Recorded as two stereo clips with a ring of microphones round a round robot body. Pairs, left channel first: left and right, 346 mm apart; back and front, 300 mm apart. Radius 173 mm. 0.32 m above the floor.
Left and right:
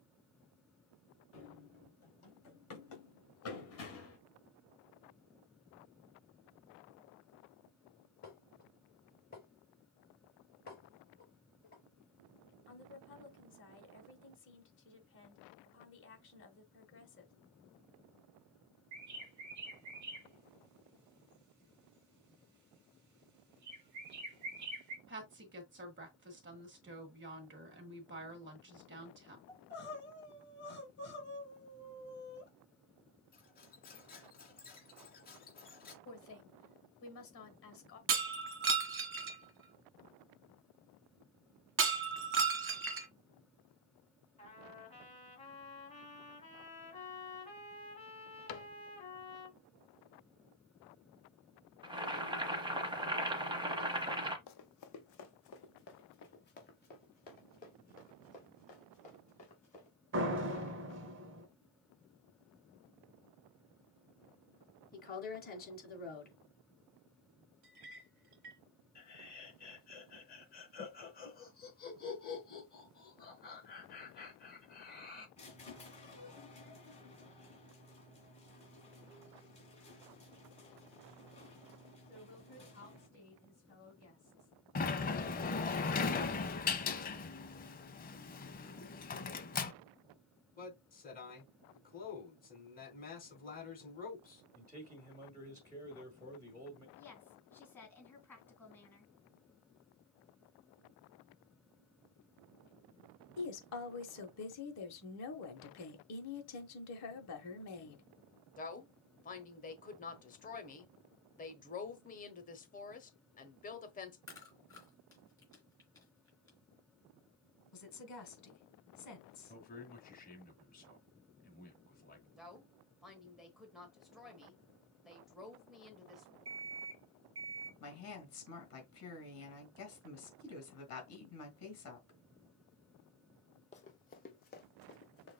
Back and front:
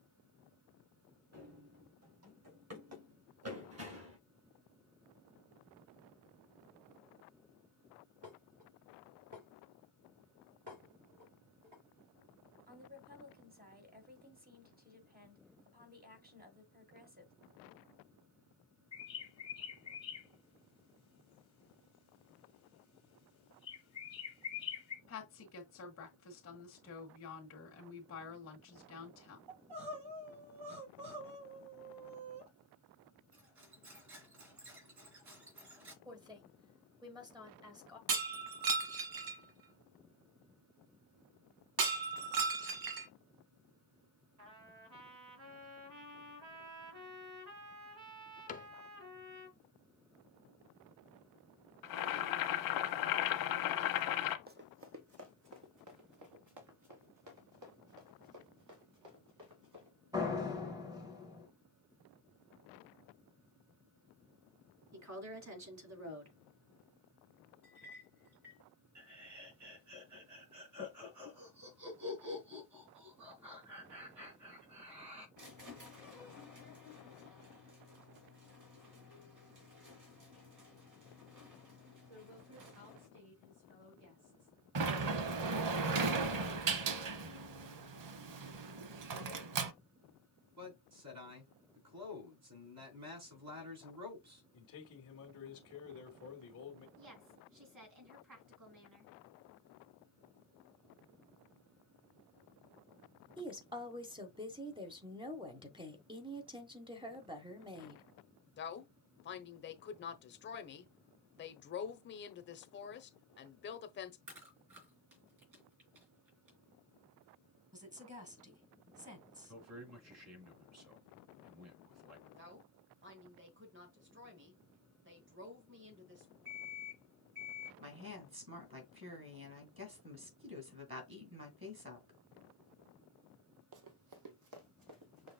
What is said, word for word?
On the Republican side, everything seemed to depend upon the action of the progressives. Patsy gets our breakfast on the stove yonder, and we buy our lunches downtown. Poor thing. We must not ask God. He called her attention to the road. Sir Wilfrid outstayed his fellow guests. But, said I, clothes and that mass of ladders and ropes. In taking him under his care, therefore, the old man... Yes, she said in her practical manner. He is always so busy, there's no one to pay any attention to her but her maid. So, finding they could not destroy me, they drove me into this forest and built a fence. Was it sagacity? Sense? Felt very much ashamed of himself and went with like. So, finding they could not destroy me, they drove me into this. My hands smart like fury, and I guess the mosquitoes have about eaten my face up.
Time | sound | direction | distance
1.3 | running footsteps | 35° left | 4.5 m
8.2 | dishes clattering | 25° left | 4.5 m
12.7 | a woman speaking | 45° left | 1.6 m
18.9 | a bird | 110° right | 1.7 m
25.1 | a woman speaking | 140° right | 1.6 m
29.5 | crying | 30° left | 3.5 m
33.3 | cutlery clinking | 25° left | 2 m
36.0 | a woman speaking | 70° left | 1.7 m
38.1 | breaking glass | 30° right | 0.8 m
44.4 | a trumpet | 20° left | 1.9 m
48.5 | a cupboard door | 115° left | 0.8 m
51.8 | boiling | 165° right | 0.9 m
54.5 | running footsteps | 60° left | 0.8 m
60.1 | a door slam | 70° right | 0.9 m
64.9 | a woman speaking | 25° left | 2.5 m
67.6 | a clink | 85° right | 1.3 m
69.0 | laughter | 25° left | 3.5 m
75.4 | a squeak | 20° left | 2 m
82.1 | a woman speaking | 30° left | 2.5 m
84.8 | a sliding door | 25° left | 0.7 m
90.6 | a man speaking | 25° left | 3.5 m
94.5 | a man speaking | 165° right | 1.7 m
97.0 | a woman speaking | 5° left | 2.5 m
103.4 | a woman speaking | 70° left | 1.2 m
108.6 | a woman speaking | 145° left | 1.0 m
114.3 | chewing | 10° left | 3 m
117.7 | a woman speaking | 60° left | 2 m
119.5 | a man speaking | 25° left | 1.9 m
122.4 | a woman speaking | straight ahead | 1.2 m
126.5 | an alarm clock | 15° right | 1.6 m
127.8 | a woman speaking | 45° left | 2.5 m
133.7 | running footsteps | 20° left | 0.8 m